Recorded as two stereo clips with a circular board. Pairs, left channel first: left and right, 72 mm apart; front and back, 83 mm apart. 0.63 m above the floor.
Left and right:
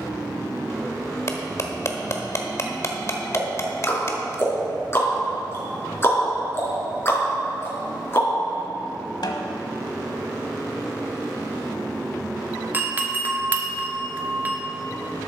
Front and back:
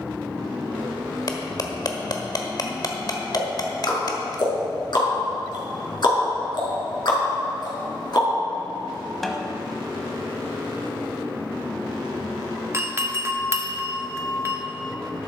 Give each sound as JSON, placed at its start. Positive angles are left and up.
{"t": 1.3, "sound": "cutlery clinking", "azimuth_deg": 40, "distance_m": 1.3}
{"t": 3.4, "sound": "ticking", "azimuth_deg": 35, "distance_m": 4.0}
{"t": 9.2, "sound": "a snare drum", "azimuth_deg": 90, "distance_m": 1.3}
{"t": 12.7, "sound": "a doorbell", "azimuth_deg": -135, "distance_m": 1.4}